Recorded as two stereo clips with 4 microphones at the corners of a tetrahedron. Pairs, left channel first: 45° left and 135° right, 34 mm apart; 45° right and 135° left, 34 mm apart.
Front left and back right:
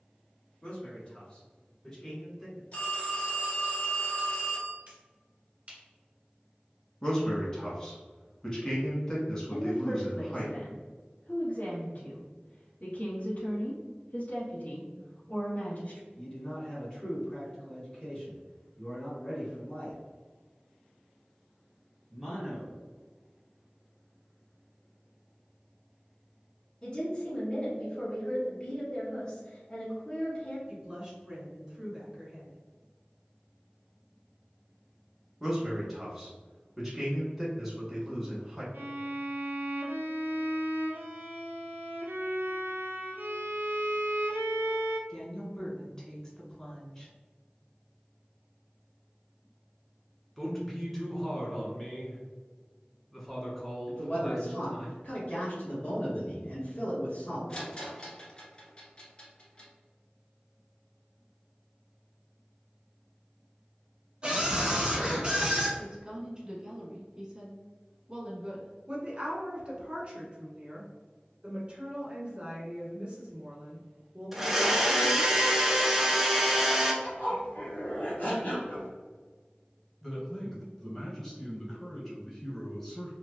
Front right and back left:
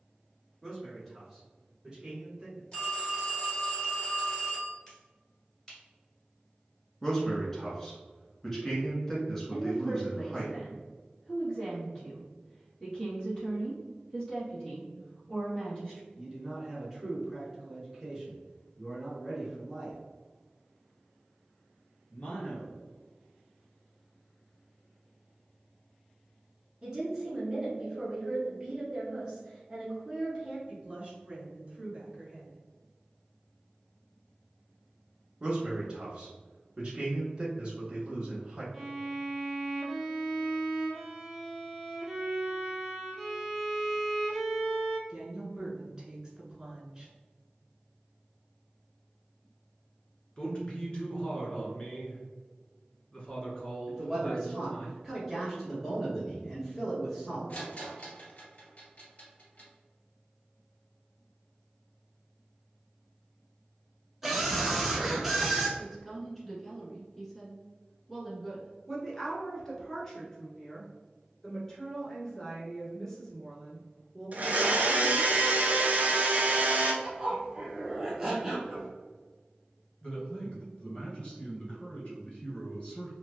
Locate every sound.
0.6 s a man speaking: 10° left, 1.8 m; by 2.6 s 125° left, 1.5 m
2.7 s a phone ringing: 10° left, 1.8 m
4.9 s a finger snap: 105° right, 1.6 m
7.0 s a man speaking: 15° left, 1.1 m
9.5 s a woman speaking: 10° left, 1.6 m
16.1 s a man speaking: 50° left, 1.6 m
22.1 s a man speaking: 50° right, 1.5 m
26.8 s a woman speaking: 65° left, 1.1 m
30.7 s a woman speaking: 175° left, 1.7 m
35.4 s a man speaking: 145° left, 1.1 m
38.7 s a violin: 135° right, 0.8 m
45.1 s a woman speaking: 90° left, 1.1 m
50.4 s a man speaking: 30° right, 1.2 m
53.9 s a man speaking: 45° left, 1.8 m
57.5 s a rattle: 10° right, 1.1 m
64.2 s a scream: 145° right, 1.2 m
65.8 s a woman speaking: 125° right, 1.1 m
68.9 s a woman speaking: 110° right, 1.3 m
74.3 s a blender: 150° left, 0.7 m
77.0 s a zipper: 60° left, 2.0 m
80.0 s a man speaking: 30° right, 1.6 m